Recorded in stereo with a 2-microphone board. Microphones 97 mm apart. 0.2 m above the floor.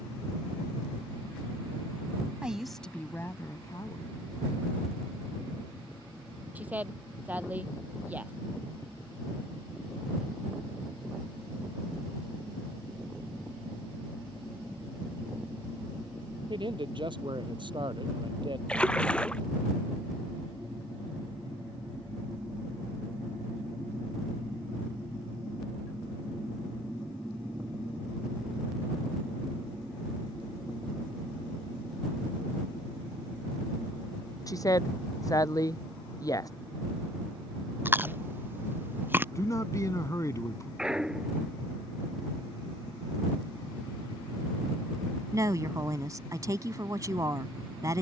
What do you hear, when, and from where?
2.4 s a woman speaking: 10° right (ahead or behind); by 4.2 s 45° left (ahead or behind)
6.5 s a woman speaking: 15° right (ahead or behind)
16.5 s a man speaking: 55° right (ahead or behind)
18.7 s a splash: 10° left (ahead or behind)
34.5 s a woman speaking: 35° left (ahead or behind)
37.9 s chewing: 20° right (ahead or behind)
39.4 s a man speaking: 35° left (ahead or behind)
40.8 s a clunk: 10° right (ahead or behind)
45.3 s a woman speaking: 35° right (ahead or behind)